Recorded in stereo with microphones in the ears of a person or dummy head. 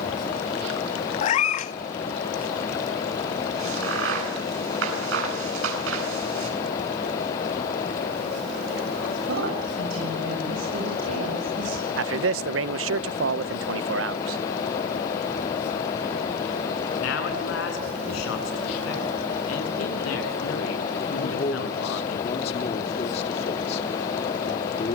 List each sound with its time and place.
1.2 s a cat meowing: 40° left (ahead or behind), 1.0 m
3.6 s a crack: 80° right, 8.5 m
9.3 s a woman speaking: 75° right (ahead or behind), 7.5 m
12.0 s a man speaking: 70° right (ahead or behind), 0.7 m
17.0 s a man speaking: 75° left (ahead or behind), 10 m
21.2 s a man speaking: 40° left (ahead or behind), 3 m